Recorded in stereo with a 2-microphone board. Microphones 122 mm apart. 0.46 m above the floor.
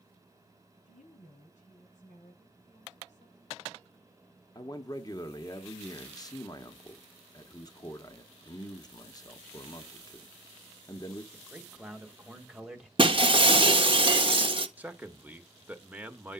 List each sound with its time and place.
0.8 s a woman speaking: 80° left, 6 m; by 3.7 s 65° left (ahead or behind), 6.5 m
4.5 s a man speaking: 30° left (ahead or behind), 0.8 m
11.3 s a man speaking: 5° right (ahead or behind), 1.8 m
13.0 s breaking glass: 45° right (ahead or behind), 0.8 m
14.8 s a man speaking: 10° right (ahead or behind), 1.0 m